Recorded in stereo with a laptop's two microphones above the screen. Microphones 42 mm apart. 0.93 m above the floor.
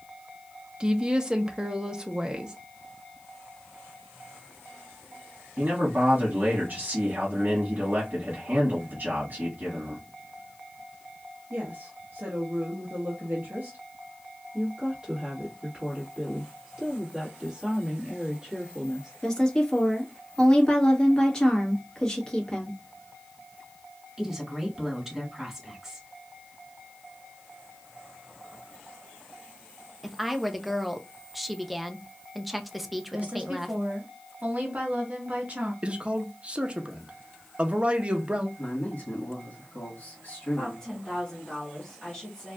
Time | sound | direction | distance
0.8 | a woman speaking | 15° right (ahead or behind) | 0.8 m
5.6 | a man speaking | 50° right (ahead or behind) | 1.8 m
11.5 | a woman speaking | 55° right (ahead or behind) | 0.8 m
14.5 | a woman speaking | 15° right (ahead or behind) | 1.7 m
19.2 | a woman speaking | 20° left (ahead or behind) | 1.6 m
24.2 | a woman speaking | 5° right (ahead or behind) | 2 m
30.0 | a woman speaking | centre (ahead or behind) | 0.7 m
33.1 | a woman speaking | 35° right (ahead or behind) | 1.2 m
35.8 | a man speaking | 25° right (ahead or behind) | 0.9 m
38.6 | a man speaking | 45° left (ahead or behind) | 1.8 m
40.6 | a woman speaking | 20° left (ahead or behind) | 1.1 m